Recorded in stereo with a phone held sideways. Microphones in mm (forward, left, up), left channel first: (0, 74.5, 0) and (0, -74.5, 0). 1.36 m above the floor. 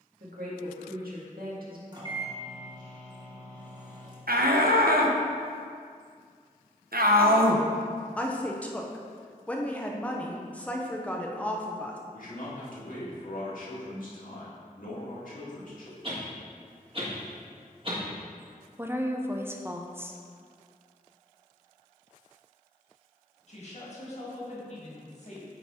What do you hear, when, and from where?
0.2 s a woman speaking: 80° right, 1.8 m
1.9 s a microwave: 30° right (ahead or behind), 1.4 m
4.3 s a shout: 85° right, 0.9 m
8.2 s a woman speaking: 10° left (ahead or behind), 0.9 m
12.1 s a man speaking: 65° left (ahead or behind), 2 m
16.0 s a whoosh: 40° right (ahead or behind), 1.7 m
18.8 s a woman speaking: 15° right (ahead or behind), 0.6 m
23.5 s a woman speaking: 50° left (ahead or behind), 2 m